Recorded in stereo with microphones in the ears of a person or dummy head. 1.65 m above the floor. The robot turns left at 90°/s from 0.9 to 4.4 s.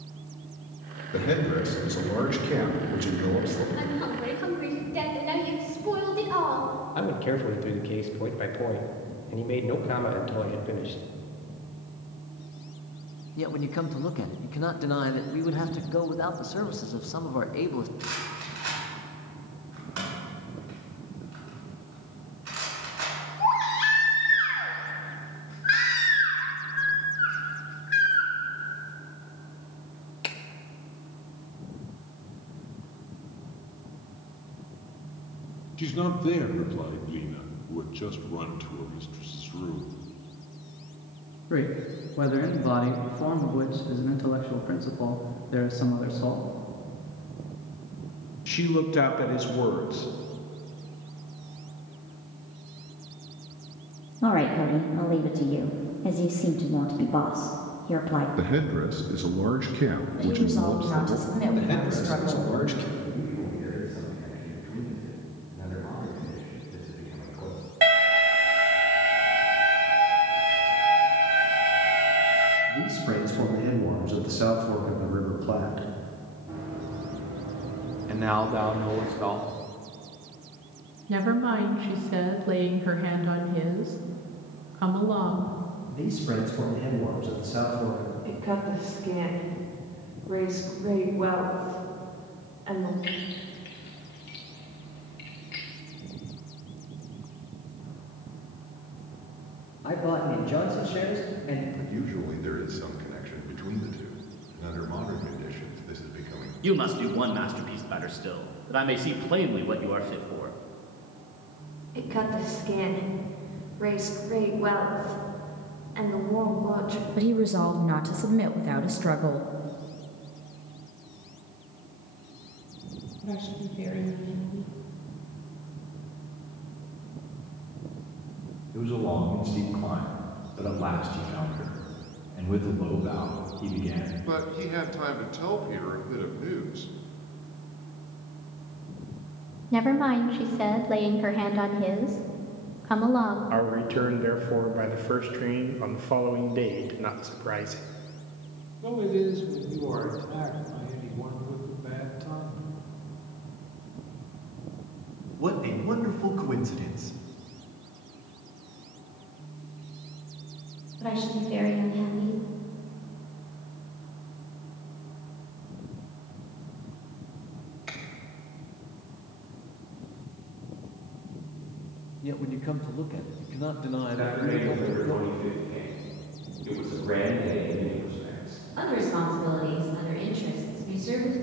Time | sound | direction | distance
1.1 | a man speaking | 110° left | 2.5 m
3.8 | a woman speaking | 45° left | 2.5 m
7.0 | a man speaking | 35° left (ahead or behind) | 1.0 m
13.4 | a man speaking | 90° left | 0.6 m
18.0 | a rattle | 65° right (ahead or behind) | 4 m
23.4 | a baby crying | 60° left (ahead or behind) | 1.6 m
30.2 | a finger snap | 25° left (ahead or behind) | 0.7 m
35.8 | a man speaking | 25° left (ahead or behind) | 0.9 m
41.5 | a man speaking | 65° left (ahead or behind) | 0.7 m
48.5 | a woman speaking | 55° left (ahead or behind) | 0.7 m
54.2 | a woman speaking | 25° left (ahead or behind) | 0.7 m
58.4 | a man speaking | 55° right (ahead or behind) | 0.6 m
60.2 | a woman speaking | centre (ahead or behind) | 4 m
61.5 | a man speaking | 35° left (ahead or behind) | 1.7 m
63.0 | a man speaking | 10° left (ahead or behind) | 3.5 m
67.8 | an alarm | 45° right (ahead or behind) | 2 m
72.7 | a man speaking | 75° right (ahead or behind) | 1.0 m
76.5 | running footsteps | 20° right (ahead or behind) | 4 m
78.1 | a man speaking | 5° right (ahead or behind) | 0.8 m
81.1 | a woman speaking | 60° right (ahead or behind) | 0.9 m
85.9 | a man speaking | 35° right (ahead or behind) | 3 m
88.2 | a woman speaking | 25° right (ahead or behind) | 2 m
93.0 | keys jangling | 55° left (ahead or behind) | 1.6 m
99.8 | a man speaking | 40° left (ahead or behind) | 1.6 m
101.7 | a man speaking | 45° right (ahead or behind) | 1.9 m
106.6 | a man speaking | 65° right (ahead or behind) | 1.0 m
112.0 | a woman speaking | 55° right (ahead or behind) | 2.5 m
117.2 | a woman speaking | 55° right (ahead or behind) | 0.7 m
123.2 | a woman speaking | 35° left (ahead or behind) | 5 m
128.7 | a man speaking | centre (ahead or behind) | 1.6 m
134.3 | a man speaking | 85° right | 1.1 m
139.7 | a woman speaking | centre (ahead or behind) | 0.9 m
143.5 | a man speaking | 40° right (ahead or behind) | 0.6 m
148.8 | a man speaking | 30° right (ahead or behind) | 1.6 m
155.4 | a man speaking | 75° right (ahead or behind) | 1.5 m
161.0 | a woman speaking | centre (ahead or behind) | 3 m
167.9 | a finger snap | centre (ahead or behind) | 1.7 m
172.2 | a man speaking | 35° left (ahead or behind) | 0.9 m
174.2 | a man speaking | 70° right (ahead or behind) | 3 m
178.8 | a woman speaking | 50° right (ahead or behind) | 2.5 m